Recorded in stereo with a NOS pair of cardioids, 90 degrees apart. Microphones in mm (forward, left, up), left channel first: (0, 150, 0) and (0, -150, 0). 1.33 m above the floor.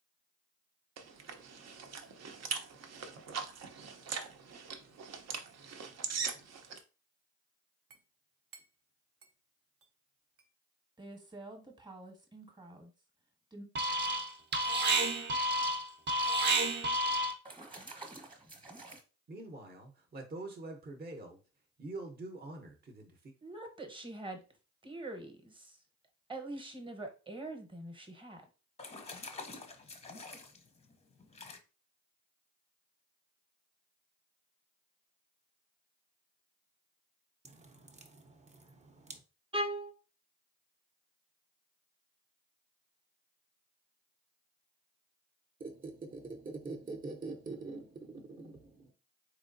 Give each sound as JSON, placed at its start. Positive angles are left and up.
{"t": 1.0, "sound": "chewing", "azimuth_deg": -60, "distance_m": 0.7}
{"t": 7.9, "sound": "a clink", "azimuth_deg": -50, "distance_m": 0.7}
{"t": 11.0, "sound": "a woman speaking", "azimuth_deg": -15, "distance_m": 1.1}
{"t": 13.8, "sound": "an alarm", "azimuth_deg": -35, "distance_m": 0.7}
{"t": 17.4, "sound": "a splash", "azimuth_deg": -15, "distance_m": 1.1}
{"t": 19.3, "sound": "a man speaking", "azimuth_deg": -30, "distance_m": 0.8}
{"t": 23.4, "sound": "a woman speaking", "azimuth_deg": -15, "distance_m": 1.0}
{"t": 28.8, "sound": "a splash", "azimuth_deg": 20, "distance_m": 0.7}
{"t": 37.5, "sound": "dripping", "azimuth_deg": -25, "distance_m": 0.6}
{"t": 39.5, "sound": "a violin", "azimuth_deg": -20, "distance_m": 0.5}
{"t": 45.6, "sound": "a squeak", "azimuth_deg": -30, "distance_m": 0.8}